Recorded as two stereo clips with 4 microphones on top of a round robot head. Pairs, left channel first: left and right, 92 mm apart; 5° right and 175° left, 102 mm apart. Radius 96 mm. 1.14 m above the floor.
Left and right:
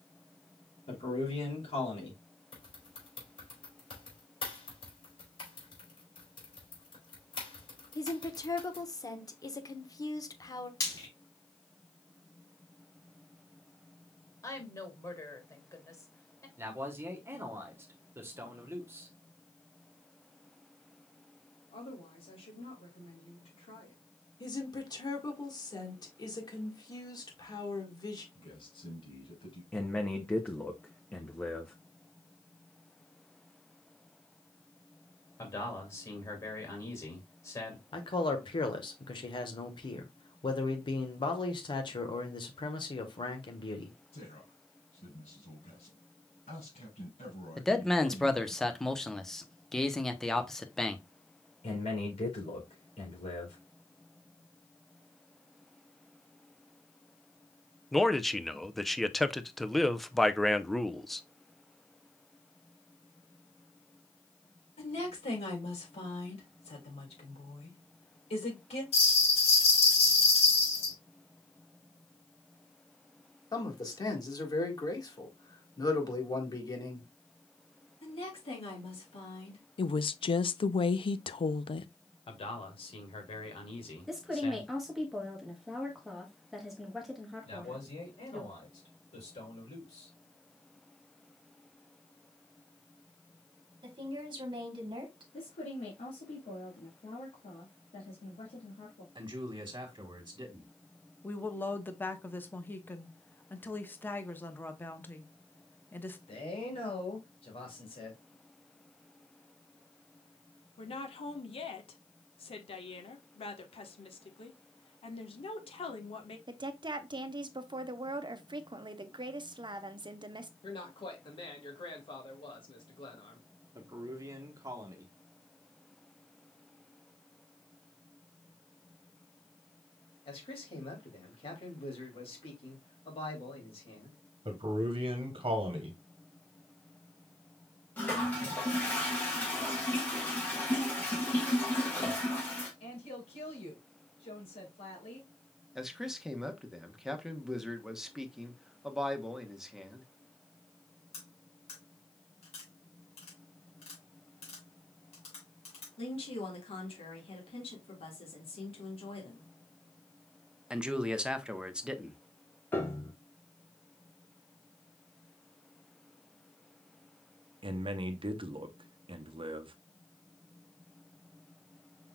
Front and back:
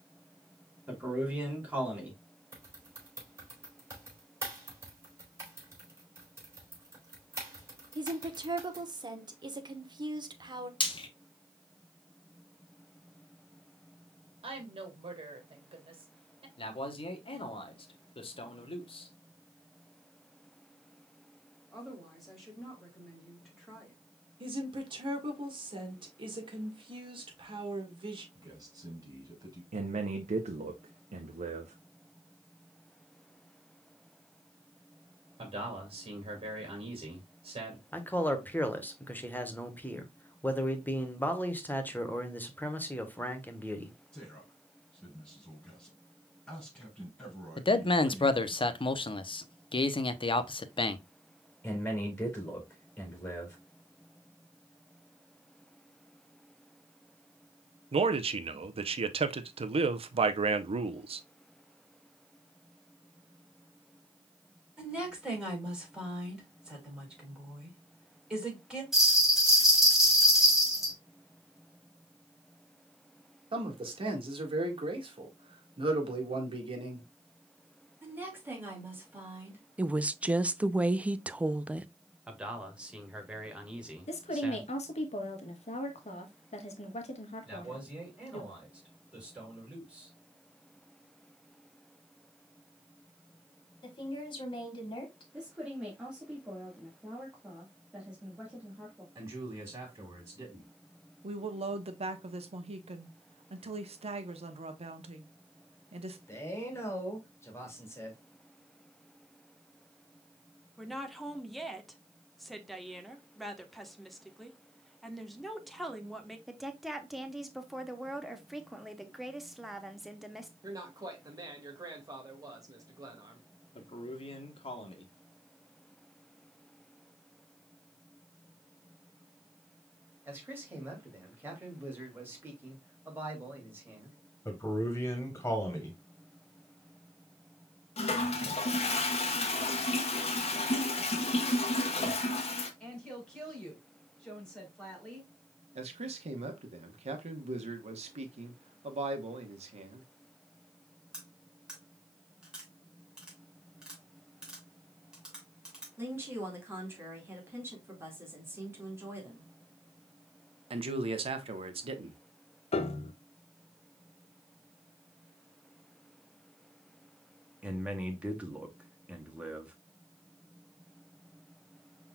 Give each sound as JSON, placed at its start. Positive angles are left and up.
{"t": 0.9, "sound": "a man speaking", "azimuth_deg": 100, "distance_m": 3.0}
{"t": 2.5, "sound": "typing on a keyboard", "azimuth_deg": 110, "distance_m": 4.0}
{"t": 8.0, "sound": "a woman speaking", "azimuth_deg": 135, "distance_m": 1.1}
{"t": 10.8, "sound": "frying", "azimuth_deg": 35, "distance_m": 1.1}
{"t": 14.4, "sound": "a woman speaking", "azimuth_deg": 145, "distance_m": 1.9}
{"t": 16.6, "sound": "a man speaking", "azimuth_deg": -25, "distance_m": 1.2}
{"t": 21.7, "sound": "a woman speaking", "azimuth_deg": 80, "distance_m": 2.5}
{"t": 24.4, "sound": "a woman speaking", "azimuth_deg": 135, "distance_m": 1.9}
{"t": 28.4, "sound": "a man speaking", "azimuth_deg": 120, "distance_m": 3.5}
{"t": 29.7, "sound": "a man speaking", "azimuth_deg": 165, "distance_m": 0.7}
{"t": 35.4, "sound": "a man speaking", "azimuth_deg": 140, "distance_m": 2.0}
{"t": 37.9, "sound": "a man speaking", "azimuth_deg": 65, "distance_m": 1.3}
{"t": 44.1, "sound": "a man speaking", "azimuth_deg": 70, "distance_m": 3.5}
{"t": 47.6, "sound": "a man speaking", "azimuth_deg": 5, "distance_m": 0.7}
{"t": 51.6, "sound": "a man speaking", "azimuth_deg": 70, "distance_m": 3.0}
{"t": 57.9, "sound": "a man speaking", "azimuth_deg": 180, "distance_m": 0.7}
{"t": 64.8, "sound": "a woman speaking", "azimuth_deg": 90, "distance_m": 4.0}
{"t": 68.9, "sound": "a bell", "azimuth_deg": 85, "distance_m": 3.0}
{"t": 73.5, "sound": "a man speaking", "azimuth_deg": 140, "distance_m": 1.8}
{"t": 78.0, "sound": "a woman speaking", "azimuth_deg": 105, "distance_m": 2.5}
{"t": 79.8, "sound": "a woman speaking", "azimuth_deg": 95, "distance_m": 0.5}
{"t": 82.3, "sound": "a man speaking", "azimuth_deg": 95, "distance_m": 1.7}
{"t": 84.1, "sound": "a woman speaking", "azimuth_deg": 0, "distance_m": 1.3}
{"t": 87.5, "sound": "a man speaking", "azimuth_deg": 95, "distance_m": 4.0}
{"t": 93.8, "sound": "a woman speaking", "azimuth_deg": -45, "distance_m": 1.3}
{"t": 95.3, "sound": "a woman speaking", "azimuth_deg": 95, "distance_m": 1.8}
{"t": 99.2, "sound": "a man speaking", "azimuth_deg": -130, "distance_m": 1.6}
{"t": 101.2, "sound": "a woman speaking", "azimuth_deg": 160, "distance_m": 1.0}
{"t": 106.3, "sound": "a man speaking", "azimuth_deg": 60, "distance_m": 2.5}
{"t": 110.8, "sound": "a woman speaking", "azimuth_deg": 80, "distance_m": 1.2}
{"t": 116.5, "sound": "a woman speaking", "azimuth_deg": -100, "distance_m": 0.8}
{"t": 120.6, "sound": "a man speaking", "azimuth_deg": 120, "distance_m": 2.0}
{"t": 123.8, "sound": "a man speaking", "azimuth_deg": -35, "distance_m": 1.1}
{"t": 130.2, "sound": "a man speaking", "azimuth_deg": 105, "distance_m": 2.5}
{"t": 134.4, "sound": "a man speaking", "azimuth_deg": -70, "distance_m": 1.2}
{"t": 138.0, "sound": "a toilet flushing", "azimuth_deg": 15, "distance_m": 1.0}
{"t": 142.8, "sound": "a woman speaking", "azimuth_deg": 75, "distance_m": 3.5}
{"t": 145.8, "sound": "a man speaking", "azimuth_deg": -175, "distance_m": 1.1}
{"t": 151.1, "sound": "cutlery clinking", "azimuth_deg": 90, "distance_m": 3.0}
{"t": 156.0, "sound": "a woman speaking", "azimuth_deg": 105, "distance_m": 2.0}
{"t": 160.7, "sound": "a man speaking", "azimuth_deg": -170, "distance_m": 0.9}
{"t": 162.7, "sound": "a piano", "azimuth_deg": 15, "distance_m": 0.6}
{"t": 167.6, "sound": "a man speaking", "azimuth_deg": -110, "distance_m": 0.8}